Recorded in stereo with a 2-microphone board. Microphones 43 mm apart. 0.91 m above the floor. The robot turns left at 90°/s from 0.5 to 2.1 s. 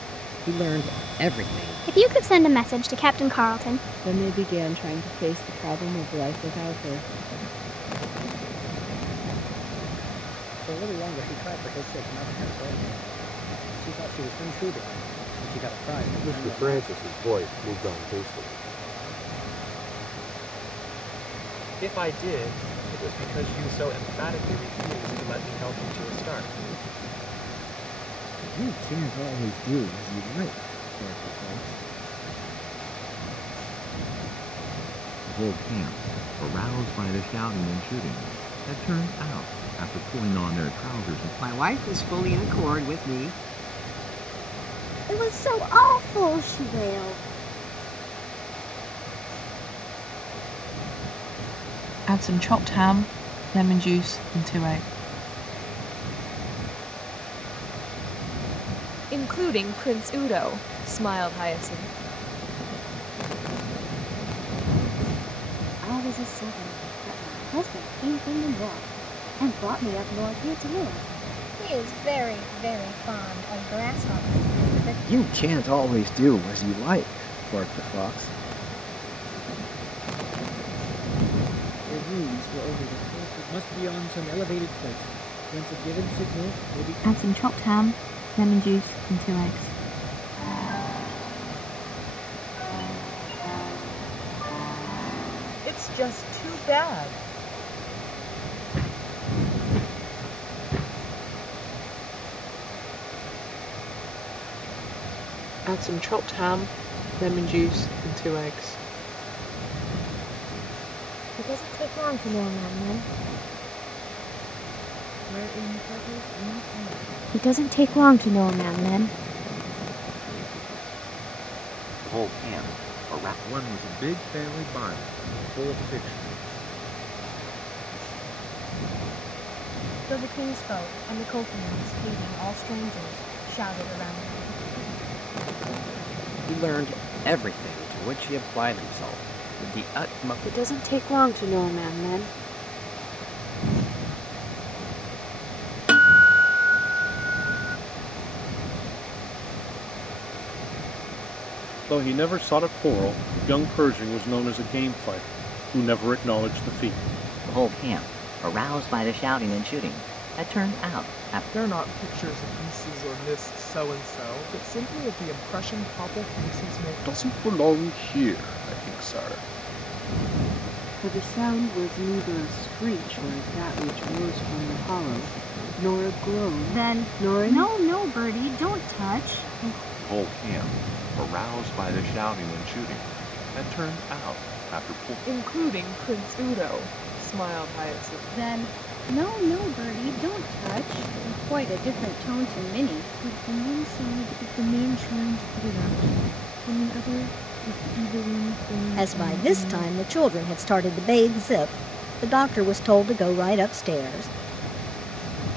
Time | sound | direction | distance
0.5 | a man speaking | 85° right | ?
1.9 | a woman speaking | 10° right (ahead or behind) | ?
4.0 | a woman speaking | 55° right (ahead or behind) | ?
10.7 | a man speaking | 50° left (ahead or behind) | ?
16.2 | a man speaking | 75° right (ahead or behind) | ?
21.8 | a man speaking | 30° left (ahead or behind) | ?
28.6 | a man speaking | 60° left (ahead or behind) | ?
35.3 | a man speaking | 35° left (ahead or behind) | ?
41.4 | a man speaking | 20° right (ahead or behind) | ?
45.1 | a woman speaking | 80° left | ?
52.1 | a woman speaking | 10° left (ahead or behind) | ?
59.1 | a woman speaking | 5° left (ahead or behind) | ?
65.8 | a woman speaking | 60° right (ahead or behind) | ?
71.6 | a woman speaking | 20° right (ahead or behind) | ?
75.1 | a man speaking | 35° left (ahead or behind) | ?
81.9 | a woman speaking | 85° left | ?
83.4 | a man speaking | 35° left (ahead or behind) | ?
87.0 | a woman speaking | 50° left (ahead or behind) | ?
90.4 | a piano | 45° left (ahead or behind) | ?
95.7 | a woman speaking | 80° left | ?
98.7 | a thud | 20° right (ahead or behind) | ?
105.7 | a woman speaking | 15° right (ahead or behind) | ?
111.4 | a woman speaking | 60° left (ahead or behind) | ?
115.3 | a woman speaking | 70° right (ahead or behind) | ?
117.3 | a woman speaking | 55° left (ahead or behind) | ?
122.0 | a man speaking | 60° right (ahead or behind) | ?
123.4 | a man speaking | 50° right (ahead or behind) | ?
130.1 | a woman speaking | 80° left | ?
136.5 | a man speaking | 50° left (ahead or behind) | ?
140.4 | a woman speaking | 80° left | ?
145.9 | a guitar | 30° right (ahead or behind) | ?
151.9 | a man speaking | 60° left (ahead or behind) | ?
157.4 | a man speaking | 35° right (ahead or behind) | ?
161.5 | a woman speaking | 15° left (ahead or behind) | ?
167.1 | a man speaking | 20° left (ahead or behind) | ?
171.0 | a woman speaking | 35° left (ahead or behind) | ?
176.7 | a woman speaking | 60° right (ahead or behind) | ?
180.0 | a man speaking | 15° right (ahead or behind) | ?
185.3 | a woman speaking | 50° right (ahead or behind) | ?
188.3 | a woman speaking | 25° right (ahead or behind) | ?
193.5 | a woman speaking | 10° right (ahead or behind) | ?
199.0 | a woman speaking | 5° right (ahead or behind) | ?